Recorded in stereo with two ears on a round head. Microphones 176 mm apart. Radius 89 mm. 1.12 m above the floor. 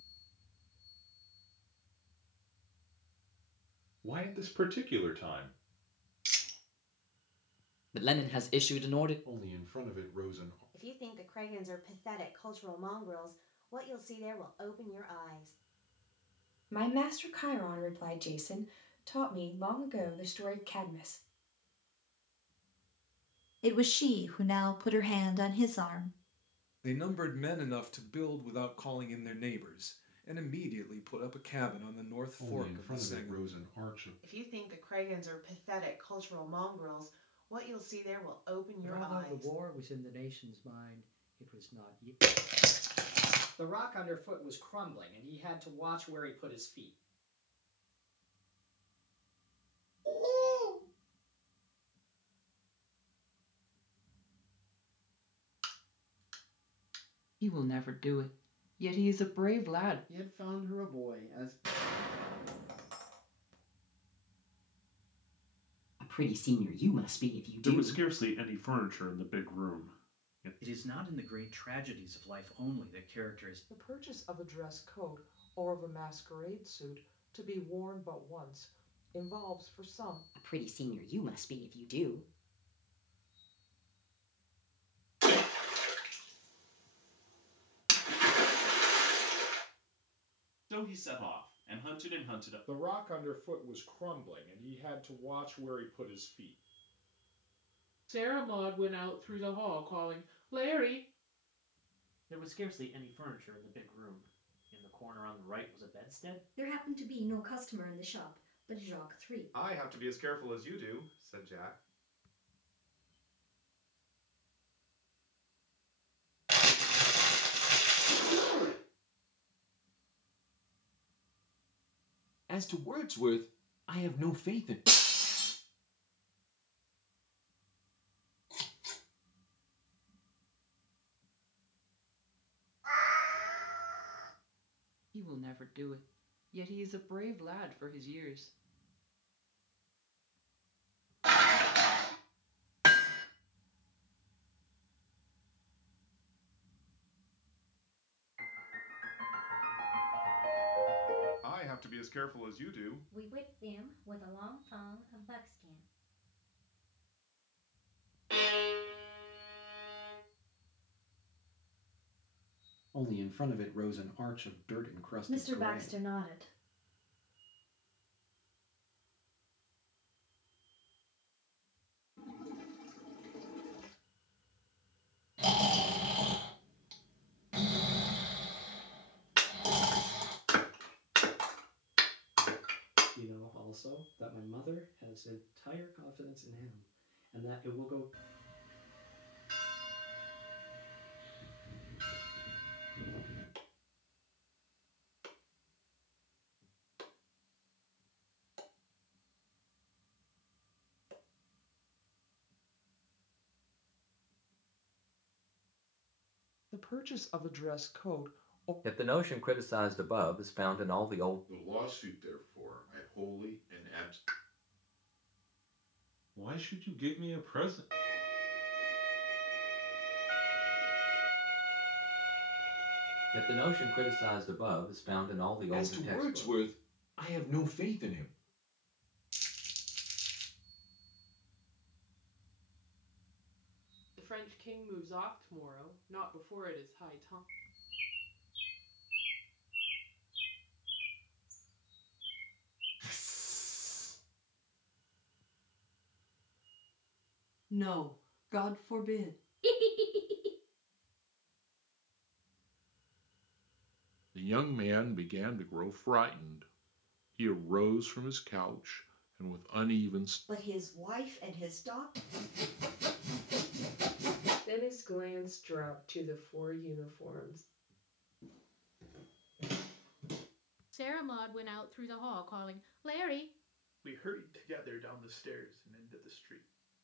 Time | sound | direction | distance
4.0 | a man speaking | 50° right (ahead or behind) | 0.8 m
6.2 | a dropped coin | 55° right (ahead or behind) | 1.6 m
7.9 | a man speaking | 35° left (ahead or behind) | 0.6 m
9.2 | a man speaking | 75° right (ahead or behind) | 1.4 m
10.7 | a woman speaking | 20° left (ahead or behind) | 1.4 m
16.7 | a woman speaking | 30° left (ahead or behind) | 1.6 m
23.6 | a woman speaking | 65° left (ahead or behind) | 0.9 m
26.8 | a man speaking | 50° left (ahead or behind) | 0.8 m
32.4 | a man speaking | 85° right | 2 m
34.2 | a woman speaking | 85° right | 1.6 m
38.8 | a man speaking | 45° right (ahead or behind) | 0.9 m
42.2 | tearing paper | 45° right (ahead or behind) | 0.6 m
43.6 | a man speaking | 55° right (ahead or behind) | 2 m
50.0 | a bird | 55° right (ahead or behind) | 1.2 m
55.6 | a crack | 65° right (ahead or behind) | 1.5 m
57.4 | a woman speaking | 50° left (ahead or behind) | 0.8 m
60.1 | a man speaking | 45° right (ahead or behind) | 1.0 m
61.6 | a gunshot | 60° right (ahead or behind) | 1.0 m
66.0 | a woman speaking | 80° left | 0.9 m
67.6 | a man speaking | 75° left (ahead or behind) | 0.7 m
70.6 | a man speaking | 60° right (ahead or behind) | 1.3 m
73.7 | a woman speaking | 15° left (ahead or behind) | 1.4 m
80.3 | a woman speaking | 45° left (ahead or behind) | 0.8 m
85.2 | a splash | 75° right (ahead or behind) | 2 m
90.7 | a man speaking | 40° right (ahead or behind) | 2.5 m
92.7 | a man speaking | 30° right (ahead or behind) | 0.8 m
98.1 | a woman speaking | 60° right (ahead or behind) | 2.5 m
102.3 | a man speaking | 40° right (ahead or behind) | 1.1 m
106.6 | a woman speaking | 50° right (ahead or behind) | 3 m
109.5 | a man speaking | 70° right (ahead or behind) | 1.9 m
116.5 | crumpling | 35° right (ahead or behind) | 1.1 m
118.0 | a zipper | 80° right | 1.9 m
122.5 | a man speaking | 25° left (ahead or behind) | 0.8 m
124.9 | breaking glass | 25° right (ahead or behind) | 1.5 m
128.5 | scissors | 60° left (ahead or behind) | 1.3 m
132.8 | a cat meowing | 65° right (ahead or behind) | 2.5 m
135.1 | a woman speaking | 55° right (ahead or behind) | 0.9 m
141.2 | dishes clattering | 60° right (ahead or behind) | 0.6 m
142.8 | hammering | 20° right (ahead or behind) | 1.9 m
148.4 | a piano | 50° right (ahead or behind) | 2.5 m
151.4 | a man speaking | 60° left (ahead or behind) | 0.9 m
153.1 | a woman speaking | 35° right (ahead or behind) | 2 m
158.3 | a violin | 70° right (ahead or behind) | 2.5 m
162.9 | a man speaking | 60° left (ahead or behind) | 1.0 m
165.3 | a woman speaking | 40° right (ahead or behind) | 1.0 m
172.2 | a splash | 50° left (ahead or behind) | 1.4 m
175.4 | snoring | 45° right (ahead or behind) | 1.4 m
179.4 | chopping | 80° right | 1.6 m
183.2 | a man speaking | 55° right (ahead or behind) | 2 m
188.1 | a bell | 50° right (ahead or behind) | 3.5 m
193.6 | chopping | 55° right (ahead or behind) | 1.3 m
206.7 | a woman speaking | 35° left (ahead or behind) | 0.5 m
208.8 | a man speaking | 15° right (ahead or behind) | 0.6 m
211.5 | a man speaking | 65° right (ahead or behind) | 2.5 m
214.3 | a pop | 50° right (ahead or behind) | 0.9 m
216.4 | a man speaking | 75° right (ahead or behind) | 2.0 m
217.9 | a violin | 50° right (ahead or behind) | 1.1 m
220.3 | a violin | 75° right (ahead or behind) | 2.5 m
223.3 | a man speaking | 70° right (ahead or behind) | 1.9 m
225.7 | a man speaking | 35° left (ahead or behind) | 1.4 m
229.3 | crumpling | 30° right (ahead or behind) | 0.7 m
234.2 | a woman speaking | 45° right (ahead or behind) | 0.8 m
237.5 | a bird | 5° right (ahead or behind) | 0.8 m
243.0 | a hiss | 70° right (ahead or behind) | 2 m
247.7 | a woman speaking | 55° left (ahead or behind) | 1.7 m
249.6 | a giggle | 70° right (ahead or behind) | 2.5 m
254.3 | a man speaking | 65° right (ahead or behind) | 0.5 m
260.5 | a woman speaking | 40° right (ahead or behind) | 1.9 m
262.1 | sawing | 50° right (ahead or behind) | 1.4 m
264.7 | a woman speaking | 45° left (ahead or behind) | 1.6 m
268.4 | footsteps | 35° left (ahead or behind) | 1.3 m
270.9 | a woman speaking | 60° left (ahead or behind) | 0.6 m
274.0 | a man speaking | 70° right (ahead or behind) | 1.7 m